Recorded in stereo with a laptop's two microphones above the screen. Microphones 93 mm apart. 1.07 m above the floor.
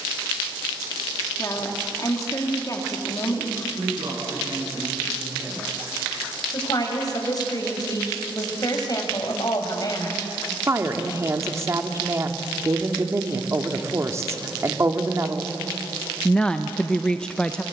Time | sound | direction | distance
1.4 | a woman speaking | 35° left (ahead or behind) | 2.5 m
3.8 | a woman speaking | 50° right (ahead or behind) | 10 m
6.5 | a woman speaking | 40° left (ahead or behind) | 6 m
10.7 | a woman speaking | 30° right (ahead or behind) | 2 m
16.2 | a woman speaking | 10° left (ahead or behind) | 0.9 m